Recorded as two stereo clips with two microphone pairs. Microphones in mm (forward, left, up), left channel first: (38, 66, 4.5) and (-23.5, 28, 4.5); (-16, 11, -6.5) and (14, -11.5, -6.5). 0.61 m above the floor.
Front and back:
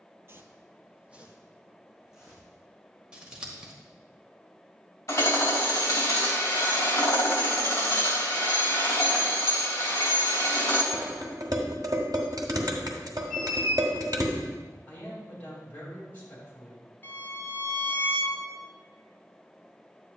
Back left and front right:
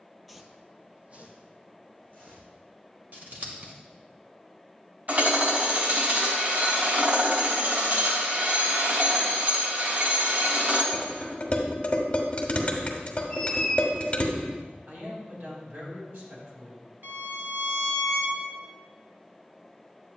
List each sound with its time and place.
0.3 s footsteps: 125° right, 0.7 m; by 2.5 s 65° right, 2.5 m
3.1 s scissors: 75° right, 1.4 m
5.1 s hammering: 10° right, 3 m
10.9 s dishes clattering: 160° right, 1.4 m
13.3 s a squeak: 135° right, 1.6 m
14.9 s a man speaking: 30° right, 3 m
17.0 s a violin: 25° right, 1.1 m